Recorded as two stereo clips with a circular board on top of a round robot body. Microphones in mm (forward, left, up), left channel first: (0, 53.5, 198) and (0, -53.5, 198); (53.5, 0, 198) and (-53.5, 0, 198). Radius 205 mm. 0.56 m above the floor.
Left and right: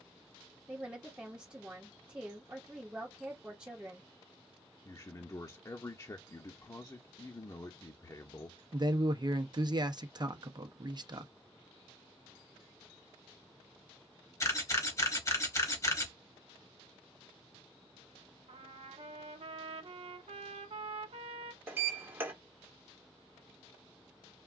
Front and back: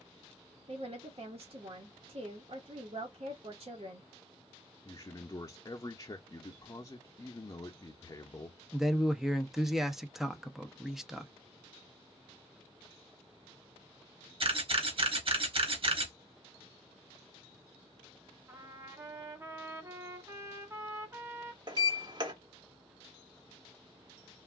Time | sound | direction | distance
0.7 | a woman speaking | 165° right | 1.2 m
4.8 | a man speaking | 45° left | 0.8 m
8.7 | a man speaking | 95° right | 0.8 m
14.4 | a camera shutter | 150° left | 1.5 m
18.5 | a trumpet | 115° right | 0.7 m
21.7 | a sliding door | 150° right | 1.4 m